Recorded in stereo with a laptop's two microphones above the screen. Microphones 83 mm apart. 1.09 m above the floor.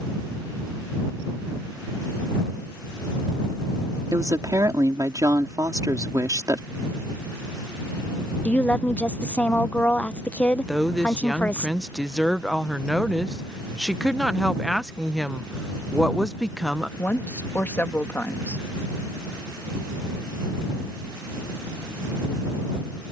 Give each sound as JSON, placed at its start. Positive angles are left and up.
{"t": 4.1, "sound": "a woman speaking", "side_deg": -45}
{"t": 8.4, "sound": "a woman speaking", "side_deg": 15}
{"t": 10.7, "sound": "a woman speaking", "side_deg": -5}
{"t": 17.0, "sound": "a woman speaking", "side_deg": 20}